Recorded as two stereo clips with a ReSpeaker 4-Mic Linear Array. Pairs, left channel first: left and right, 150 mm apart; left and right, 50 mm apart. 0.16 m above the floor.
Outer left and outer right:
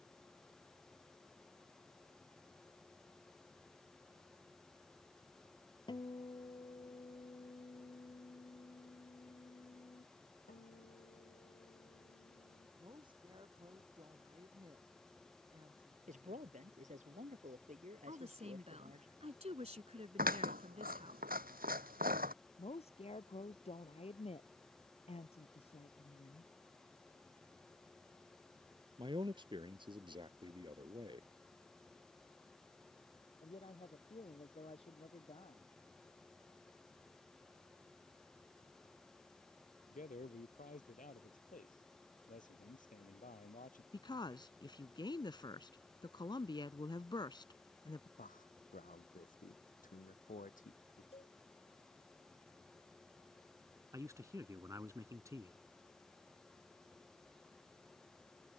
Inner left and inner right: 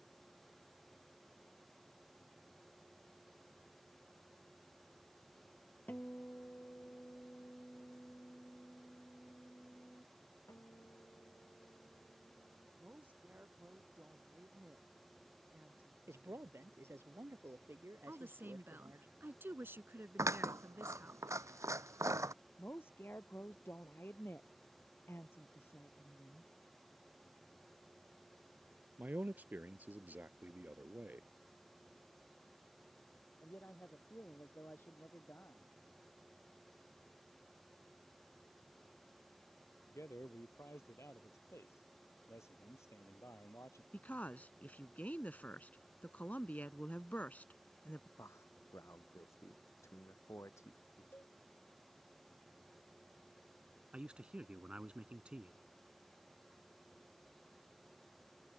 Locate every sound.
5.9 s a guitar: 30° left (ahead or behind)
10.5 s a guitar: 75° left (ahead or behind)
12.8 s a woman speaking: 30° right (ahead or behind)
16.1 s a man speaking: 55° right (ahead or behind)
18.1 s a woman speaking: 45° right (ahead or behind)
20.2 s scissors: 80° right
22.6 s a woman speaking: 45° left (ahead or behind)
29.0 s a man speaking: 35° right (ahead or behind)
33.4 s a man speaking: 40° left (ahead or behind)
39.9 s a man speaking: 65° left (ahead or behind)
43.9 s a woman speaking: 30° left (ahead or behind)
48.2 s a man speaking: 65° left (ahead or behind)
51.1 s a cowbell: 45° left (ahead or behind)
53.9 s a man speaking: 20° right (ahead or behind)